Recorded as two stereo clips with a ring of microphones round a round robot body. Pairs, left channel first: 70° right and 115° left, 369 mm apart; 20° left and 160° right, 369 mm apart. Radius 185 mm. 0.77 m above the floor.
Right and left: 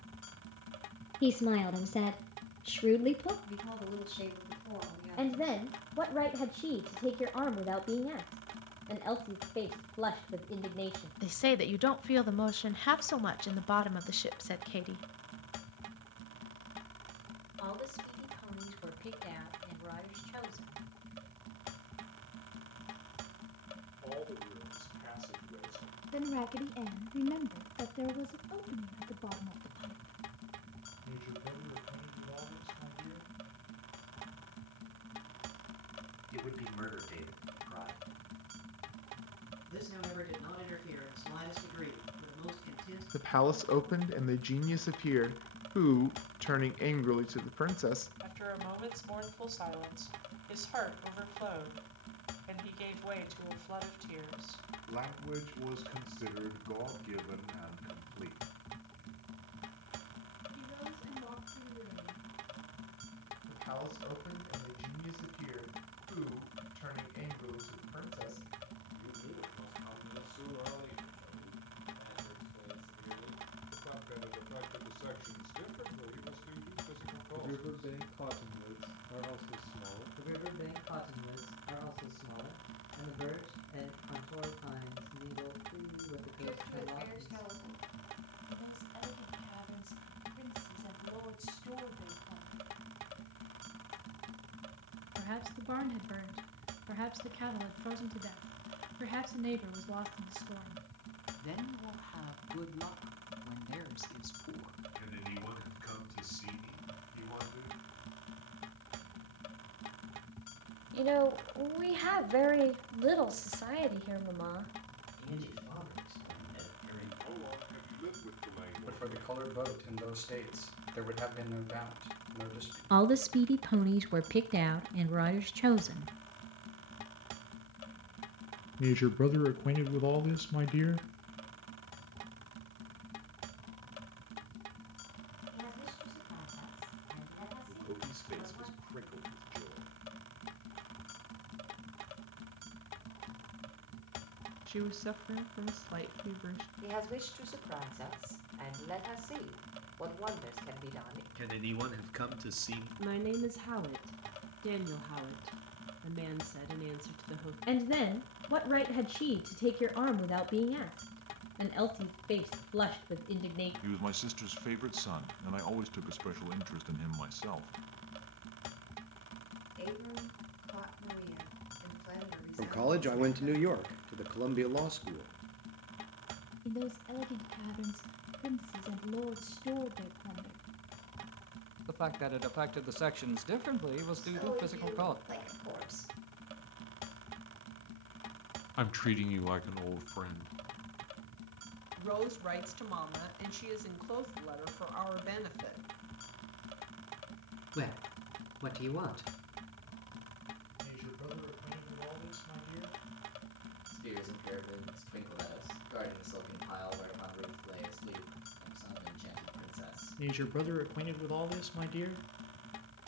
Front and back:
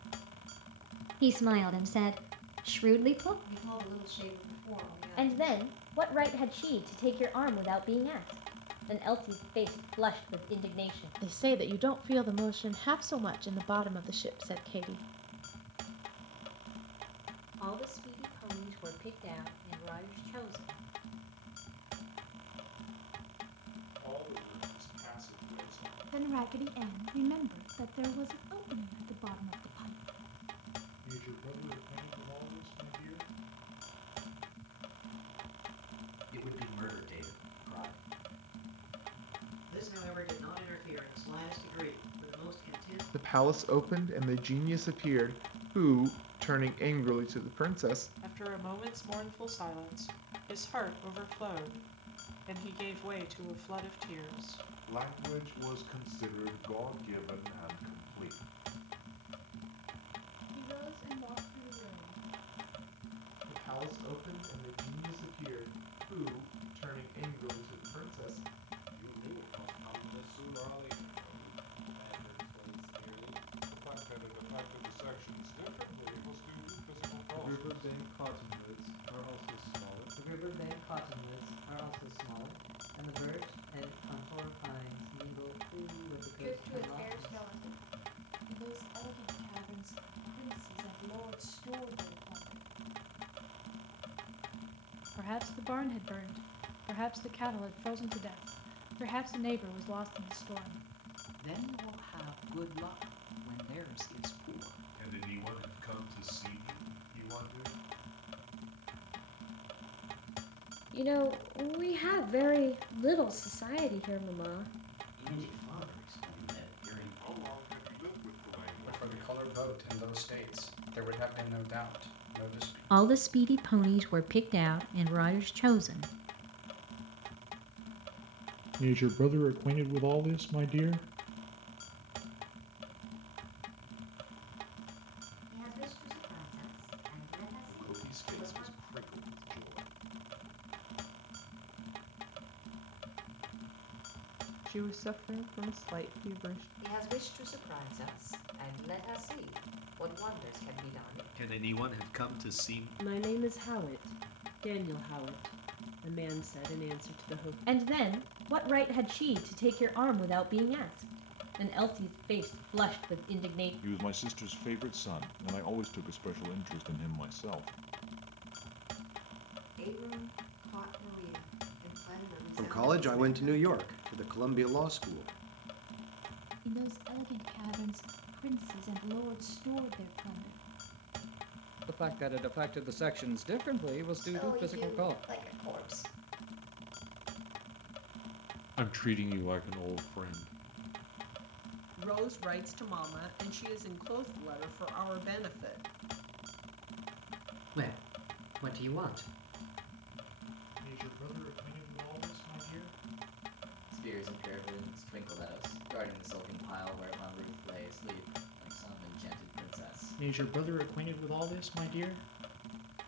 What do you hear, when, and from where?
1.2 s a woman speaking: 135° right, 0.6 m
3.5 s a woman speaking: 30° right, 5 m
5.2 s a woman speaking: 15° left, 0.8 m
11.2 s a woman speaking: 80° right, 0.5 m
17.6 s a woman speaking: 60° right, 2.5 m
24.0 s a man speaking: 15° right, 7.5 m
26.1 s a woman speaking: 130° right, 0.7 m
31.0 s a man speaking: 40° right, 7.5 m
36.3 s a man speaking: 55° right, 9 m
39.7 s a man speaking: 10° left, 7.5 m
43.1 s a man speaking: 110° right, 0.6 m
48.2 s a woman speaking: 110° left, 1.7 m
54.9 s a man speaking: 60° left, 1.7 m
60.5 s a woman speaking: 45° right, 8.5 m
63.5 s a man speaking: 105° right, 3.5 m
69.0 s a man speaking: 20° right, 2.5 m
73.7 s a man speaking: 5° right, 3 m
77.3 s a man speaking: 5° right, 1.5 m
80.2 s a man speaking: 15° right, 2.5 m
86.4 s a woman speaking: 35° right, 5 m
88.5 s a woman speaking: 60° right, 5 m
95.2 s a woman speaking: 110° left, 1.1 m
101.4 s a woman speaking: 25° right, 1.4 m
105.0 s a man speaking: 55° right, 8.5 m
110.9 s a woman speaking: 90° left, 1.1 m
115.2 s a man speaking: 65° right, 7.5 m
117.2 s a man speaking: 5° right, 7.5 m
118.9 s a man speaking: 15° left, 3.5 m
122.9 s a woman speaking: 160° left, 0.5 m
128.8 s a man speaking: 95° right, 0.5 m
135.5 s a woman speaking: 100° right, 5.5 m
137.7 s a man speaking: 45° left, 1.9 m
144.7 s a woman speaking: 125° left, 0.6 m
146.8 s a woman speaking: 30° left, 3.5 m
151.4 s a man speaking: 60° left, 1.0 m
153.0 s a woman speaking: 80° left, 0.7 m
157.7 s a woman speaking: 120° right, 0.7 m
163.8 s a man speaking: 90° left, 0.5 m
169.8 s a woman speaking: 110° right, 3 m
172.6 s a man speaking: 170° left, 0.7 m
176.7 s a woman speaking: 130° right, 0.9 m
181.9 s a man speaking: 145° left, 0.5 m
184.2 s a woman speaking: 45° left, 2.5 m
188.8 s a man speaking: 40° right, 0.6 m
192.0 s a woman speaking: 150° left, 1.0 m
197.8 s a man speaking: 120° right, 2.5 m
200.8 s a man speaking: 30° right, 8.5 m
203.9 s a man speaking: 60° right, 7.5 m
210.2 s a man speaking: 25° right, 1.2 m